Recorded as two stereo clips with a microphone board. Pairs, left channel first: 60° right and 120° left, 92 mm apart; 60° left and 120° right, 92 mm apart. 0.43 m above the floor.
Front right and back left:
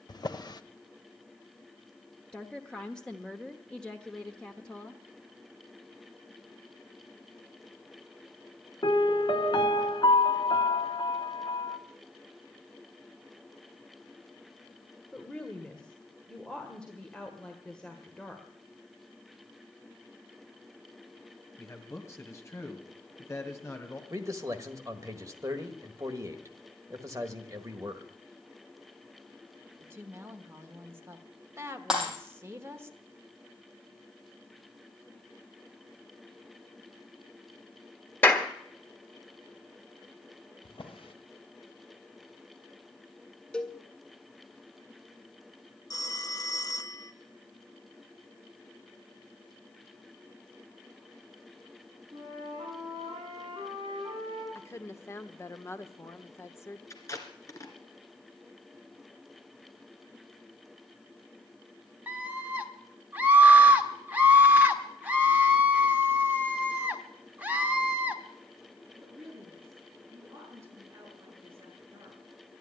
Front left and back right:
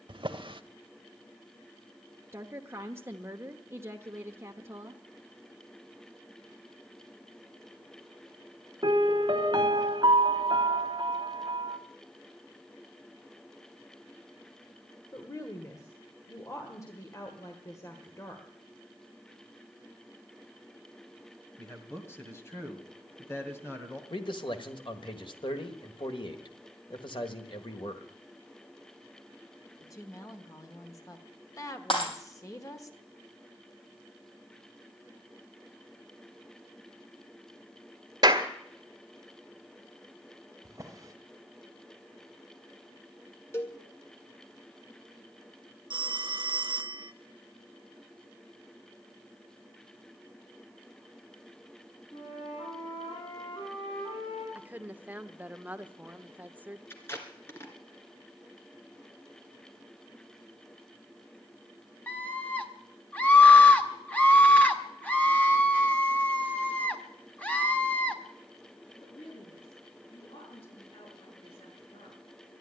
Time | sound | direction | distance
0.1 | a drawer | 100° right | 0.7 m
2.3 | a woman speaking | 135° right | 0.9 m
8.8 | a piano | 90° right | 0.8 m
15.1 | a woman speaking | 15° left | 1.5 m
21.6 | a man speaking | 5° right | 2.5 m
24.1 | a man speaking | 70° left | 1.5 m
29.8 | a woman speaking | 75° left | 1.1 m
31.9 | breaking glass | 35° left | 3.5 m
38.2 | a clap | 125° right | 1.6 m
40.6 | a drawer | 65° right | 1.9 m
43.5 | a cowbell | 15° left | 1.6 m
45.9 | a phone ringing | 100° right | 0.6 m
52.1 | a flute | 85° left | 5 m
54.5 | a woman speaking | 70° right | 0.8 m
56.9 | tape being pulled | 5° right | 1.8 m
62.1 | a scream | 95° left | 1.4 m
69.0 | a woman speaking | 60° left | 5 m